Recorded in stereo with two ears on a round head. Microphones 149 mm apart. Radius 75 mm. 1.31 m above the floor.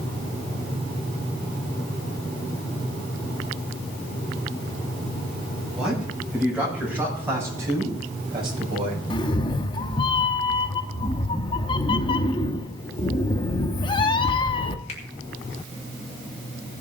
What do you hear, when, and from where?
5.7 s a man speaking: centre (ahead or behind), 8 m; by 9.0 s 40° right (ahead or behind), 5 m
9.1 s a cat meowing: 30° left (ahead or behind), 0.7 m
14.9 s a finger snap: 40° left (ahead or behind), 2.5 m